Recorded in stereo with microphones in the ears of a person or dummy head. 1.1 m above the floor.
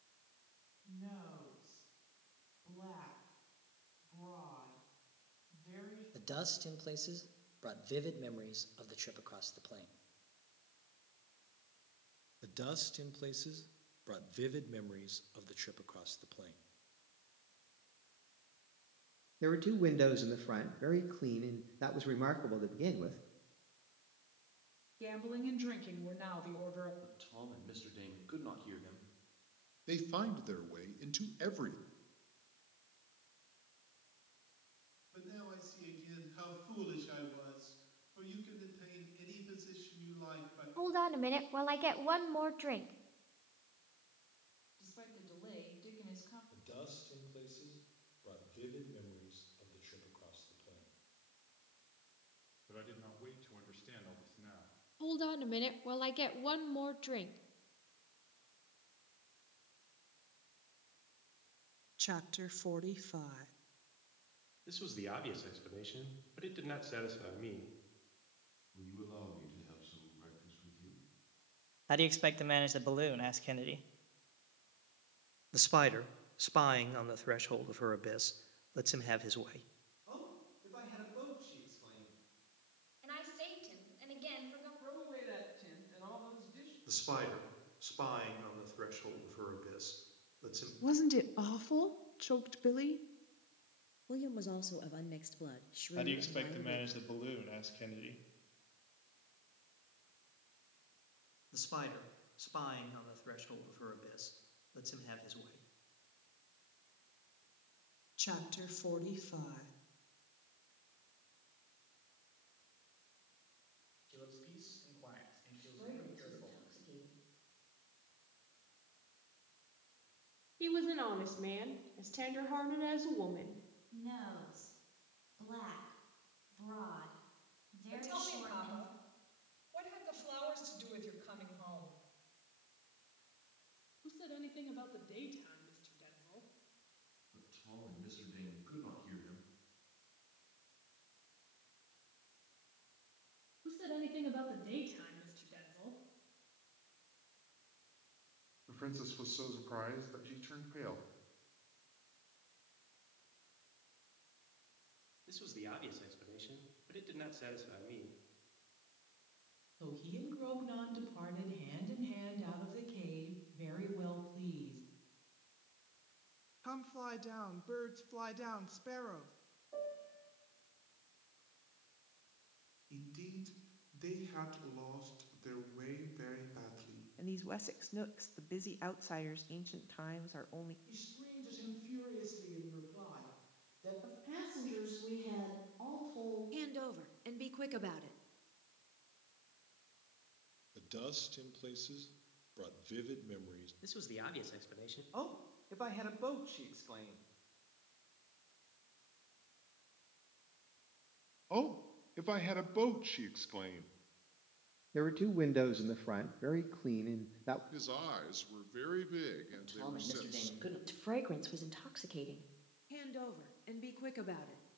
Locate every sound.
0.8 s a woman speaking: 5° right (ahead or behind), 8.5 m
6.1 s a man speaking: 15° right (ahead or behind), 1.1 m
12.4 s a man speaking: 65° right (ahead or behind), 0.6 m
19.4 s a man speaking: 65° right (ahead or behind), 0.8 m
25.0 s a woman speaking: 10° right (ahead or behind), 2.5 m
27.0 s a man speaking: 30° right (ahead or behind), 2.5 m
29.9 s a man speaking: 45° right (ahead or behind), 1.3 m
35.1 s a man speaking: 75° right (ahead or behind), 6 m
40.8 s a woman speaking: 15° right (ahead or behind), 0.7 m
44.8 s a woman speaking: 15° left (ahead or behind), 3 m
46.5 s a man speaking: 30° left (ahead or behind), 3 m
52.7 s a man speaking: 10° left (ahead or behind), 3 m
55.0 s a woman speaking: 30° left (ahead or behind), 0.6 m
62.0 s a woman speaking: 65° right (ahead or behind), 0.5 m
64.7 s a man speaking: 5° left (ahead or behind), 3 m
68.7 s a man speaking: 5° left (ahead or behind), 6.5 m
71.9 s a man speaking: 50° right (ahead or behind), 0.5 m
75.5 s a man speaking: 65° right (ahead or behind), 0.6 m
80.1 s a man speaking: 70° right (ahead or behind), 5.5 m
83.0 s a woman speaking: 35° right (ahead or behind), 5 m
84.8 s a woman speaking: 15° right (ahead or behind), 9 m
86.9 s a man speaking: 70° right (ahead or behind), 3 m
90.8 s a woman speaking: 55° left (ahead or behind), 0.6 m
94.1 s a woman speaking: 35° left (ahead or behind), 0.7 m
96.0 s a man speaking: 45° left (ahead or behind), 1.8 m
101.5 s a man speaking: 75° left (ahead or behind), 1.6 m
108.2 s a woman speaking: 70° left (ahead or behind), 1.6 m
114.1 s a man speaking: centre (ahead or behind), 7 m
115.6 s a woman speaking: 25° right (ahead or behind), 4.5 m
120.6 s a woman speaking: 10° right (ahead or behind), 2.5 m
123.9 s a woman speaking: 80° right, 6 m
127.9 s a woman speaking: 50° right (ahead or behind), 7 m
134.0 s a woman speaking: 30° left (ahead or behind), 3.5 m
137.3 s a man speaking: 60° right (ahead or behind), 6.5 m
143.7 s a woman speaking: 60° right (ahead or behind), 2.5 m
148.7 s a man speaking: 15° right (ahead or behind), 2 m
155.3 s a man speaking: 50° right (ahead or behind), 2.5 m
159.8 s a woman speaking: 60° right (ahead or behind), 4.5 m
166.6 s a woman speaking: centre (ahead or behind), 0.7 m
169.7 s a piano: 10° right (ahead or behind), 3 m
172.9 s a man speaking: 70° right (ahead or behind), 3 m
177.2 s a woman speaking: 10° left (ahead or behind), 0.6 m
180.9 s a woman speaking: 70° right (ahead or behind), 6.5 m
184.0 s a woman speaking: 50° right (ahead or behind), 3 m
186.5 s a woman speaking: 40° right (ahead or behind), 0.9 m
190.8 s a man speaking: 30° right (ahead or behind), 1.3 m
193.8 s a man speaking: 60° left (ahead or behind), 1.4 m
195.1 s a man speaking: 20° right (ahead or behind), 1.7 m
201.5 s a man speaking: 5° right (ahead or behind), 1.0 m
204.9 s a man speaking: 5° right (ahead or behind), 0.6 m
207.7 s a man speaking: 55° right (ahead or behind), 0.9 m
209.5 s a man speaking: 35° right (ahead or behind), 2.0 m
210.9 s a woman speaking: 5° right (ahead or behind), 1.1 m
212.9 s a woman speaking: 40° left (ahead or behind), 1.1 m